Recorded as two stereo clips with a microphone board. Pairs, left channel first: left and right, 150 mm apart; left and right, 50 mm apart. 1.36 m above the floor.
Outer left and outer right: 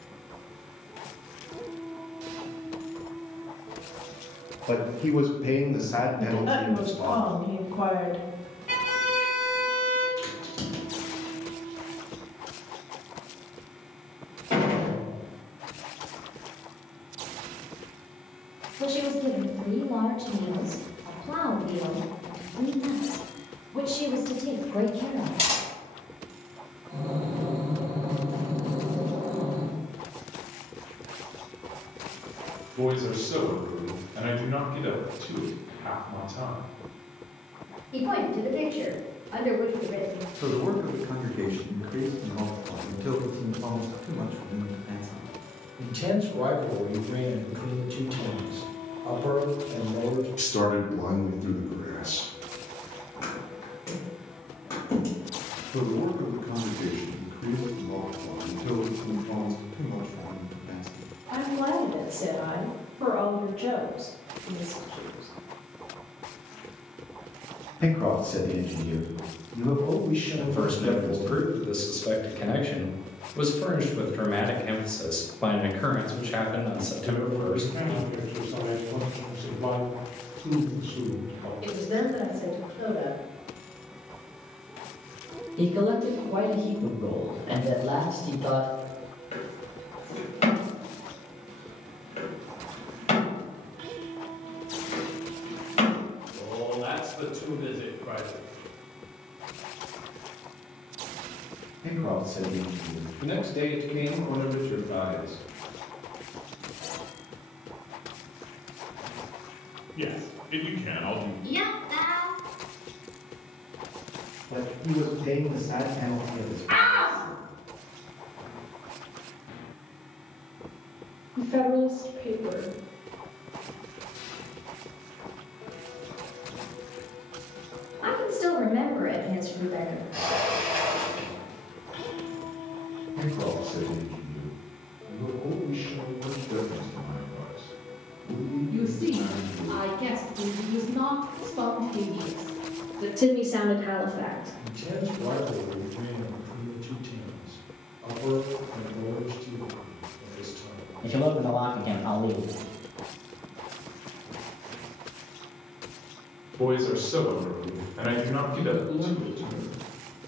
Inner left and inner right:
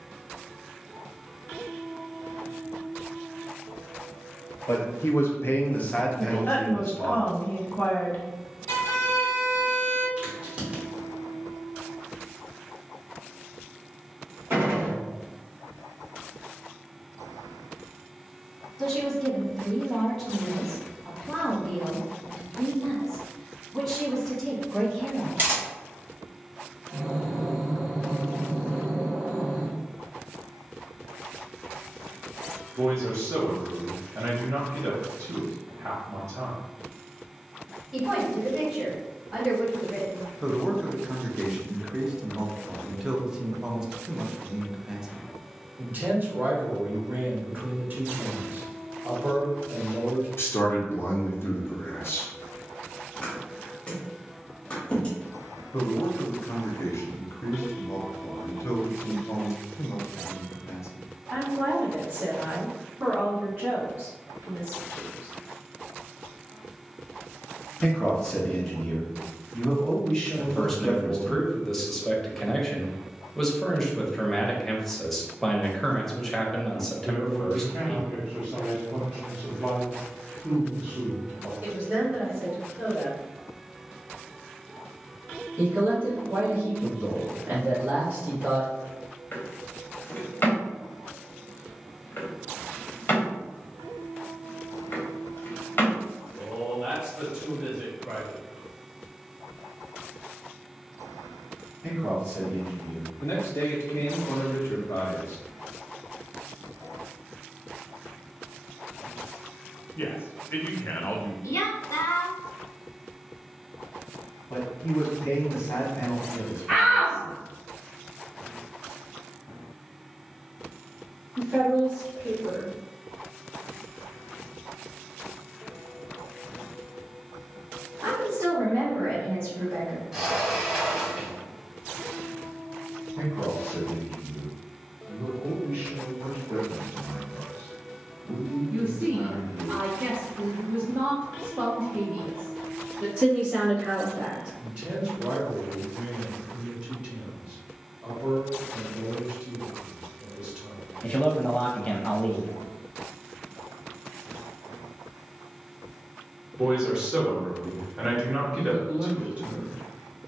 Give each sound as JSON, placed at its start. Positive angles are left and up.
{"t": 4.7, "sound": "a man speaking", "side_deg": 75, "distance_m": 0.8}
{"t": 6.2, "sound": "a woman speaking", "side_deg": 40, "distance_m": 0.7}
{"t": 8.7, "sound": "a violin", "side_deg": 60, "distance_m": 0.6}
{"t": 10.2, "sound": "a crack", "side_deg": -25, "distance_m": 0.9}
{"t": 14.5, "sound": "a gunshot", "side_deg": -45, "distance_m": 1.5}
{"t": 18.8, "sound": "a woman speaking", "side_deg": 0, "distance_m": 1.1}
{"t": 25.4, "sound": "a camera shutter", "side_deg": -40, "distance_m": 1.1}
{"t": 26.9, "sound": "breathing", "side_deg": -20, "distance_m": 1.7}
{"t": 32.8, "sound": "a man speaking", "side_deg": -70, "distance_m": 0.8}
{"t": 37.9, "sound": "a woman speaking", "side_deg": -15, "distance_m": 1.3}
{"t": 40.4, "sound": "a man speaking", "side_deg": -15, "distance_m": 0.6}
{"t": 45.8, "sound": "a man speaking", "side_deg": -40, "distance_m": 0.9}
{"t": 50.4, "sound": "a man speaking", "side_deg": 55, "distance_m": 0.5}
{"t": 53.2, "sound": "a thud", "side_deg": 20, "distance_m": 1.0}
{"t": 55.7, "sound": "a man speaking", "side_deg": 75, "distance_m": 0.6}
{"t": 61.3, "sound": "a woman speaking", "side_deg": -45, "distance_m": 1.6}
{"t": 67.8, "sound": "a man speaking", "side_deg": 10, "distance_m": 0.6}
{"t": 70.4, "sound": "a man speaking", "side_deg": 5, "distance_m": 0.7}
{"t": 77.0, "sound": "a man speaking", "side_deg": -25, "distance_m": 1.0}
{"t": 81.6, "sound": "a woman speaking", "side_deg": -40, "distance_m": 2.0}
{"t": 85.6, "sound": "a man speaking", "side_deg": -45, "distance_m": 1.5}
{"t": 89.3, "sound": "a drawer", "side_deg": 45, "distance_m": 0.7}
{"t": 96.3, "sound": "a man speaking", "side_deg": -30, "distance_m": 1.9}
{"t": 101.8, "sound": "a man speaking", "side_deg": -30, "distance_m": 1.1}
{"t": 103.2, "sound": "a man speaking", "side_deg": 60, "distance_m": 0.5}
{"t": 110.0, "sound": "a man speaking", "side_deg": 50, "distance_m": 0.5}
{"t": 111.4, "sound": "a woman speaking", "side_deg": 85, "distance_m": 0.7}
{"t": 114.5, "sound": "a man speaking", "side_deg": 65, "distance_m": 1.1}
{"t": 116.7, "sound": "a shout", "side_deg": -30, "distance_m": 1.2}
{"t": 121.4, "sound": "a woman speaking", "side_deg": -30, "distance_m": 1.6}
{"t": 128.0, "sound": "a woman speaking", "side_deg": -55, "distance_m": 1.7}
{"t": 130.1, "sound": "a sliding door", "side_deg": -10, "distance_m": 1.3}
{"t": 133.1, "sound": "a man speaking", "side_deg": -35, "distance_m": 1.3}
{"t": 138.7, "sound": "a woman speaking", "side_deg": -30, "distance_m": 0.6}
{"t": 143.2, "sound": "a woman speaking", "side_deg": -25, "distance_m": 1.5}
{"t": 144.6, "sound": "a man speaking", "side_deg": -30, "distance_m": 1.7}
{"t": 151.0, "sound": "a man speaking", "side_deg": 25, "distance_m": 0.7}
{"t": 156.6, "sound": "a man speaking", "side_deg": -15, "distance_m": 0.9}
{"t": 158.5, "sound": "a woman speaking", "side_deg": -35, "distance_m": 1.4}